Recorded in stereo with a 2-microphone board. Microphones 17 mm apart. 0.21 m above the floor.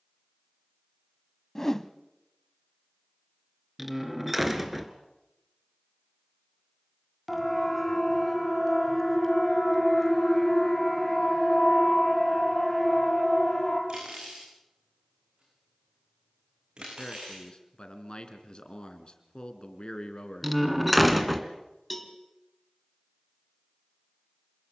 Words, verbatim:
Heracles, by the might of his arms, pulled the weary rowers.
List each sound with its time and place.
1.6 s a whoosh: 20° left (ahead or behind), 0.9 m
3.8 s a door slam: 10° right (ahead or behind), 2.5 m
7.3 s a siren: centre (ahead or behind), 3 m; by 13.8 s 20° left (ahead or behind), 8.5 m
13.9 s cutlery clinking: 75° right (ahead or behind), 10 m
16.8 s a man speaking: 55° left (ahead or behind), 3 m
20.4 s a door slam: 5° right (ahead or behind), 2 m
21.9 s a cowbell: 5° left (ahead or behind), 2.0 m